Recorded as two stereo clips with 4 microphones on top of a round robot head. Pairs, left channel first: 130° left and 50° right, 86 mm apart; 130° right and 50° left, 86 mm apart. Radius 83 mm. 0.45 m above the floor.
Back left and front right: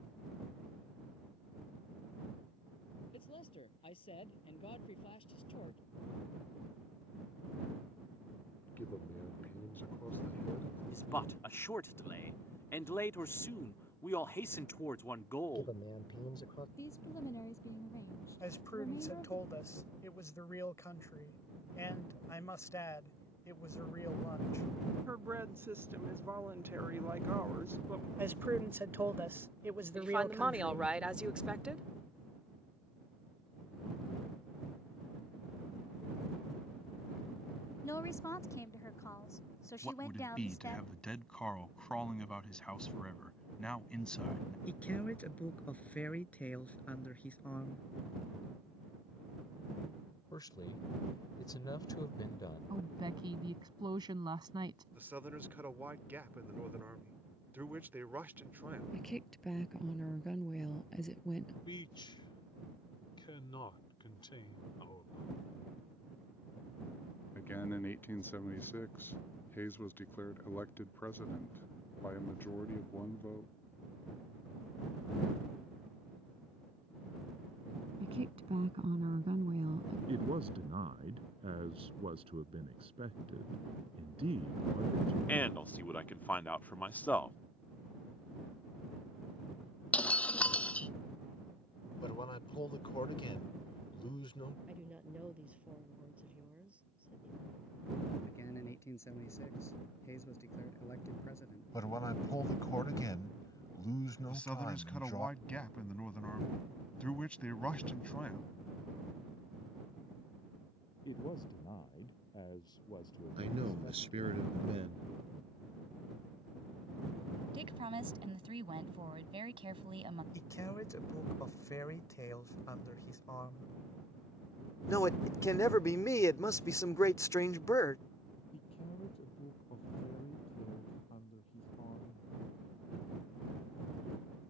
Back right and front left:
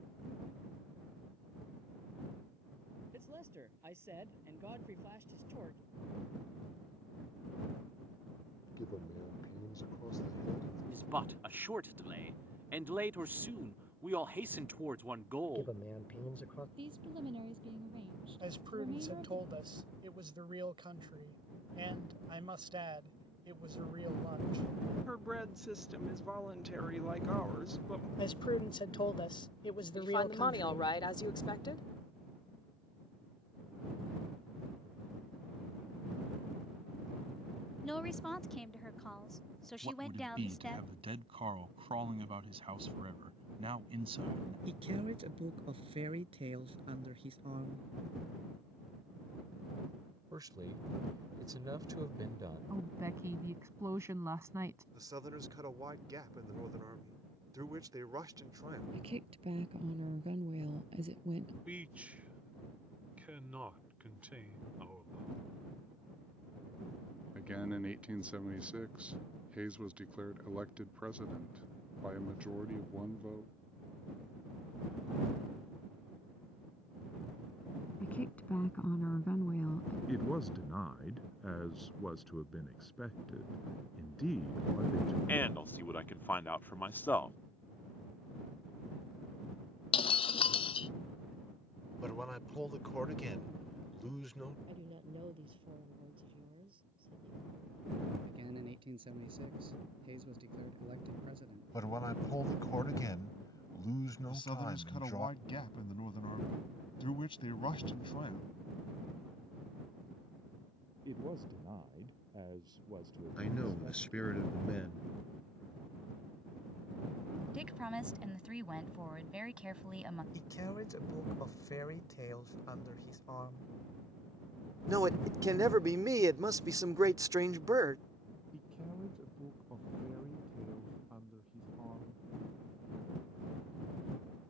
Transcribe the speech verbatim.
It's Lester, I said, and Godfrey flashed his torch. Give a man pains across the head is but a short delay, and late or soon we all hasten towards one goal. Give a man pains across these preliminaries being arranged. As Prudence had told us, it was the real country, and, I must add, it was a real lunch. Her bread system is voluntary like ours, but... As Prudence had told us, it was the you real country. You find the money all right, as you expected? No response came to her calls, so she what went down the steps. What would it be to have the dead Carl crawling about his house forever, now inside? He carried a book of fairy tales under his arm. Firstly, it's enough to have been done. Oh, Becky, the explosion last night. The Southerners cut a wide gap in the Northern Army, through which they rushed in triumph. We kicked back on our gunwale as it went. Beach cannot contain our love. Again in eighteen seventy-six, Hayes was declared elected president by a majority of one vote. We kicked back on our gunwale. It was denied, as was to have been expected. Indeed, and I'll see what I can find out for myself. But when I pull the cord again, lose no... I do not know these foreign words of yours. Again in eighteen seventy-six, Hayes was declared elected president. But when I pull the cord again, lose no the time. The Southerners cut a wide gap in the Northern Army, through which they rushed in triumph. It was denied, as was to have been I know expected. The spirit of the men. Dick promised, and the three went forward very carefully among... He carried a book of fairy tales under his arm. No, it, it can never be me. It must be some great strange bird. He carried a book of fairy tales under his arm.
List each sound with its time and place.
3.1 s a man speaking: 110° left
8.6 s a man speaking: 165° right
10.9 s a man speaking: 95° left
15.4 s a man speaking: 155° left
16.8 s a woman speaking: 75° left
18.4 s a man speaking: 75° left
25.1 s a woman speaking: 35° right
28.2 s a man speaking: 115° right
29.9 s a woman speaking: 125° right
37.8 s a woman speaking: 145° left
39.8 s a man speaking: 50° left
44.7 s a man speaking: 55° left
50.3 s a man speaking: 90° left
52.7 s a woman speaking: 10° right
54.9 s a man speaking: 15° left
58.9 s a woman speaking: 45° left
61.6 s a man speaking: 120° left
67.3 s a man speaking: 105° left
78.0 s a woman speaking: 60° right
80.1 s a man speaking: 45° right
85.3 s a man speaking: straight behind
89.9 s breaking glass: 155° right
92.0 s a man speaking: 140° left
94.7 s a woman speaking: 25° left
98.3 s a man speaking: 70° left
101.7 s a man speaking: straight behind
104.3 s a man speaking: 155° right
111.0 s a man speaking: 90° left
113.4 s a man speaking: 55° right
117.5 s a woman speaking: 30° right
120.3 s a man speaking: straight behind
124.9 s a man speaking: 85° left
128.5 s a man speaking: 130° left